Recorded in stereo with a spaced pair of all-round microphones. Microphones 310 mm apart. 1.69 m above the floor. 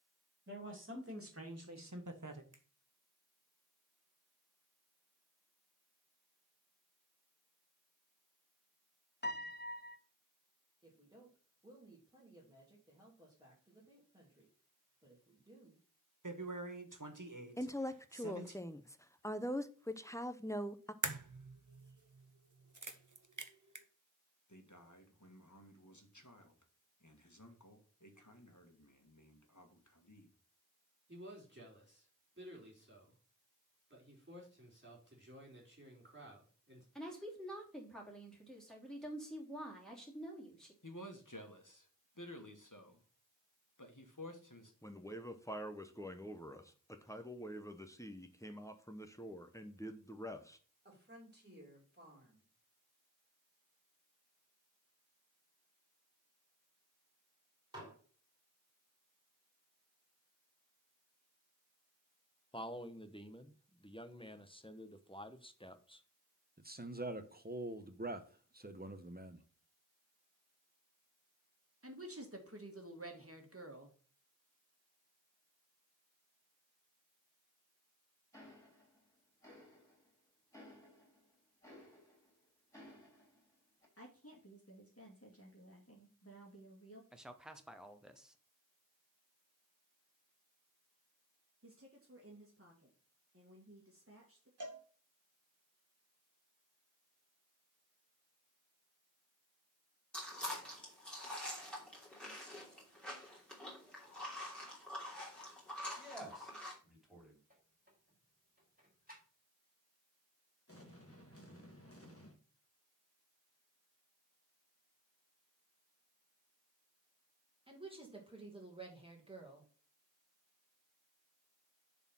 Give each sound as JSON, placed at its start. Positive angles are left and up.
{"t": 0.5, "sound": "a man speaking", "side_deg": -35, "distance_m": 3.5}
{"t": 2.5, "sound": "a finger snap", "side_deg": -55, "distance_m": 1.9}
{"t": 9.2, "sound": "a piano", "side_deg": 35, "distance_m": 0.6}
{"t": 10.8, "sound": "a woman speaking", "side_deg": -15, "distance_m": 2.5}
{"t": 16.2, "sound": "a man speaking", "side_deg": -80, "distance_m": 1.7}
{"t": 17.6, "sound": "a woman speaking", "side_deg": 10, "distance_m": 0.6}
{"t": 21.0, "sound": "a crack", "side_deg": -70, "distance_m": 0.8}
{"t": 24.5, "sound": "a man speaking", "side_deg": 65, "distance_m": 1.6}
{"t": 31.1, "sound": "a man speaking", "side_deg": -35, "distance_m": 3.5}
{"t": 37.0, "sound": "a woman speaking", "side_deg": 0, "distance_m": 3.0}
{"t": 40.8, "sound": "a man speaking", "side_deg": 80, "distance_m": 1.5}
{"t": 44.8, "sound": "a man speaking", "side_deg": 10, "distance_m": 0.8}
{"t": 50.9, "sound": "a woman speaking", "side_deg": -30, "distance_m": 3.5}
{"t": 57.7, "sound": "dishes clattering", "side_deg": -15, "distance_m": 3.5}
{"t": 62.5, "sound": "a man speaking", "side_deg": 15, "distance_m": 0.8}
{"t": 66.6, "sound": "a man speaking", "side_deg": -30, "distance_m": 0.9}
{"t": 71.8, "sound": "a woman speaking", "side_deg": -45, "distance_m": 1.6}
{"t": 78.3, "sound": "ticking", "side_deg": 10, "distance_m": 3.5}
{"t": 84.0, "sound": "a woman speaking", "side_deg": 50, "distance_m": 2.0}
{"t": 87.1, "sound": "a man speaking", "side_deg": 0, "distance_m": 0.9}
{"t": 91.6, "sound": "a woman speaking", "side_deg": -45, "distance_m": 1.8}
{"t": 94.6, "sound": "a cowbell", "side_deg": -75, "distance_m": 1.2}
{"t": 100.1, "sound": "chewing", "side_deg": 5, "distance_m": 3.0}
{"t": 106.0, "sound": "a man speaking", "side_deg": 0, "distance_m": 3.5}
{"t": 107.5, "sound": "a squeak", "side_deg": -30, "distance_m": 3.0}
{"t": 110.7, "sound": "an explosion", "side_deg": 45, "distance_m": 1.8}
{"t": 117.7, "sound": "a woman speaking", "side_deg": -15, "distance_m": 2.5}